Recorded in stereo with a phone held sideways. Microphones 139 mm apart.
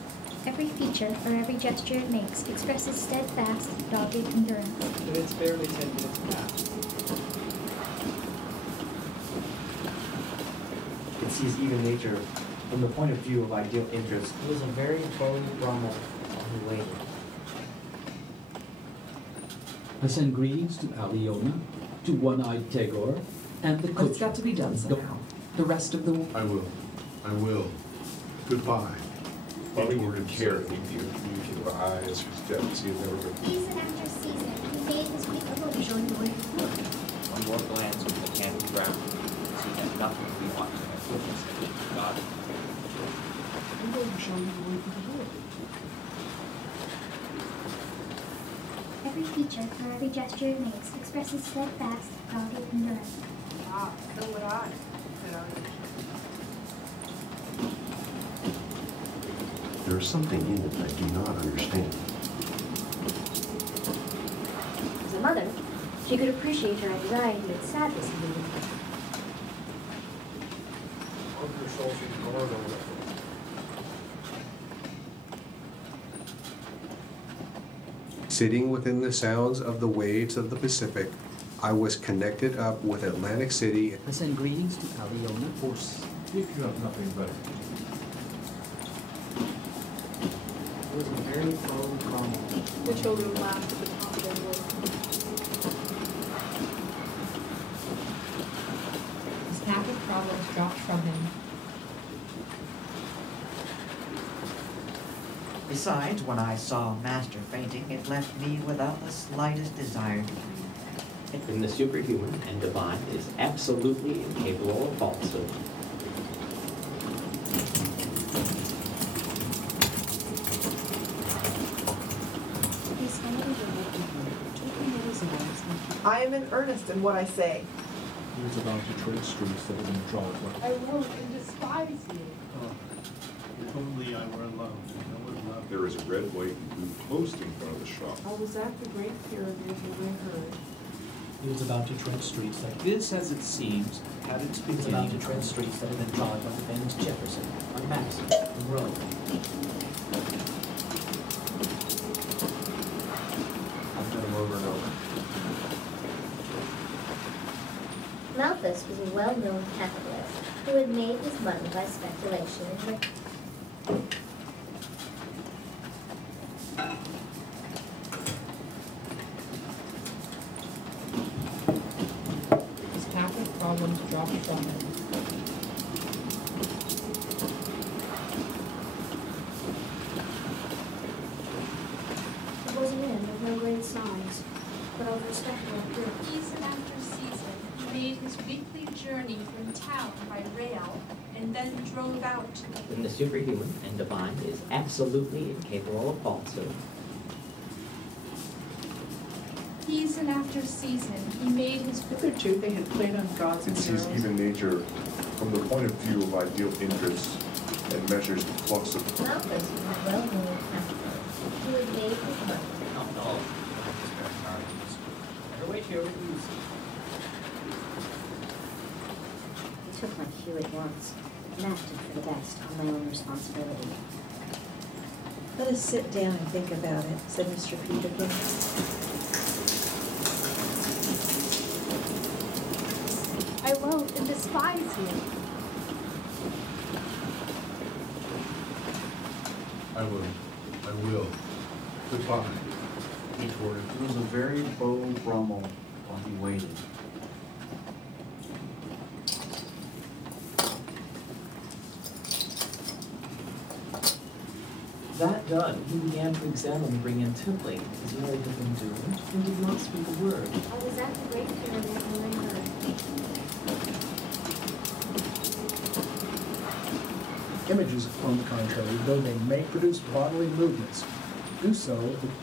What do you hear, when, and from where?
0.5 s a woman speaking: 85° left, 0.6 m
5.1 s a man speaking: 5° left (ahead or behind), 2.5 m
11.2 s a man speaking: 10° right (ahead or behind), 2.5 m
14.4 s a man speaking: 55° left (ahead or behind), 1.3 m
20.0 s a man speaking: 20° right (ahead or behind), 1.0 m
23.9 s a woman speaking: 30° right (ahead or behind), 2.0 m
26.3 s a man speaking: 15° right (ahead or behind), 1.4 m
29.8 s a man speaking: 5° right (ahead or behind), 2 m
33.4 s a woman speaking: 20° left (ahead or behind), 1.9 m
35.5 s a man speaking: 15° left (ahead or behind), 1.9 m
37.3 s a man speaking: 45° left (ahead or behind), 1.0 m
43.8 s a man speaking: 60° left (ahead or behind), 0.8 m
49.0 s a woman speaking: 15° left (ahead or behind), 3 m
53.6 s a woman speaking: 10° left (ahead or behind), 3 m
59.9 s a man speaking: 10° right (ahead or behind), 3 m
65.0 s a woman speaking: 20° left (ahead or behind), 1.8 m
71.3 s a man speaking: 15° right (ahead or behind), 1.8 m
78.3 s a man speaking: 5° left (ahead or behind), 0.8 m
84.1 s a man speaking: 20° right (ahead or behind), 0.6 m
85.6 s a man speaking: 25° right (ahead or behind), 2.5 m
90.9 s a man speaking: 35° left (ahead or behind), 1.9 m
92.8 s a woman speaking: 5° left (ahead or behind), 2.5 m
99.5 s a woman speaking: 80° right, 0.8 m
105.7 s a man speaking: centre (ahead or behind), 1.5 m
111.5 s a man speaking: 10° left (ahead or behind), 2.5 m
117.5 s typing on a keyboard: 10° left (ahead or behind), 1.4 m
123.0 s a woman speaking: 50° right (ahead or behind), 0.8 m
126.0 s a woman speaking: 35° right (ahead or behind), 1.3 m
128.3 s a man speaking: 25° right (ahead or behind), 2 m
130.6 s a woman speaking: 25° left (ahead or behind), 1.6 m
132.5 s a man speaking: 20° left (ahead or behind), 2.5 m
135.7 s a man speaking: 5° left (ahead or behind), 2 m
138.2 s a woman speaking: 25° right (ahead or behind), 1.2 m
141.4 s a man speaking: 45° right (ahead or behind), 1.1 m
142.8 s a man speaking: 45° left (ahead or behind), 0.9 m
144.7 s a man speaking: 15° right (ahead or behind), 2 m
148.3 s a cowbell: 5° right (ahead or behind), 0.8 m
154.0 s a man speaking: 5° right (ahead or behind), 0.9 m
158.3 s a woman speaking: 15° right (ahead or behind), 1.8 m
163.0 s tapping: centre (ahead or behind), 1.9 m
166.8 s a microwave: 15° left (ahead or behind), 0.7 m
172.9 s a woman speaking: 70° left (ahead or behind), 1.2 m
182.7 s a woman speaking: 15° right (ahead or behind), 2 m
186.2 s a woman speaking: 15° right (ahead or behind), 3 m
192.9 s a man speaking: 10° left (ahead or behind), 1.1 m
199.9 s a woman speaking: 5° left (ahead or behind), 3 m
202.1 s a woman speaking: centre (ahead or behind), 2 m
203.6 s a man speaking: centre (ahead or behind), 2.5 m
209.2 s a woman speaking: 20° left (ahead or behind), 2.5 m
212.9 s a man speaking: 15° right (ahead or behind), 3 m
219.9 s a woman speaking: 10° left (ahead or behind), 2 m
225.6 s a woman speaking: 5° left (ahead or behind), 2 m
228.2 s dripping: 20° left (ahead or behind), 0.9 m
233.6 s a woman speaking: 20° left (ahead or behind), 0.7 m
239.9 s a man speaking: 10° right (ahead or behind), 3 m
243.9 s a man speaking: centre (ahead or behind), 2.5 m
249.3 s a dropped coin: 30° left (ahead or behind), 0.7 m
255.1 s a woman speaking: 10° right (ahead or behind), 2 m
260.7 s a woman speaking: 15° right (ahead or behind), 1.6 m
267.7 s a man speaking: 25° right (ahead or behind), 0.8 m